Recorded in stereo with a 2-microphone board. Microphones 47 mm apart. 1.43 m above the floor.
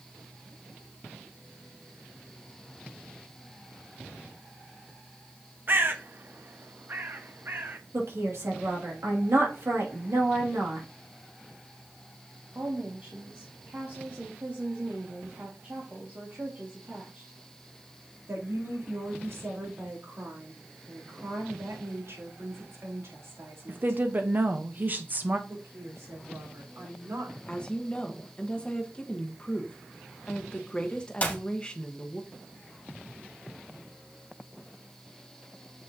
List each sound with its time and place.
5.7 s a bird: 50° right (ahead or behind), 1.0 m
7.9 s a woman speaking: 70° right (ahead or behind), 2.5 m
12.6 s a woman speaking: 40° right (ahead or behind), 2 m
18.3 s a woman speaking: 65° right (ahead or behind), 3.5 m
23.7 s a woman speaking: 45° right (ahead or behind), 1.1 m
25.5 s a woman speaking: 85° right, 4 m
27.5 s a woman speaking: 25° left (ahead or behind), 1.5 m
31.2 s a clap: 30° left (ahead or behind), 2 m